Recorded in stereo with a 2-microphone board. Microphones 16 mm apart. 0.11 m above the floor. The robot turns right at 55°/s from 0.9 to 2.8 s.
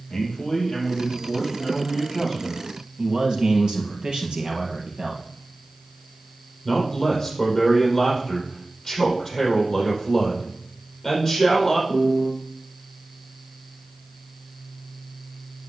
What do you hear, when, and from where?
0.1 s a man speaking: 110° left, 4 m; by 2.6 s 155° right, 4 m
3.0 s a man speaking: 55° right (ahead or behind), 3 m
6.7 s a man speaking: 10° left (ahead or behind), 5 m
11.9 s a piano: 10° left (ahead or behind), 5.5 m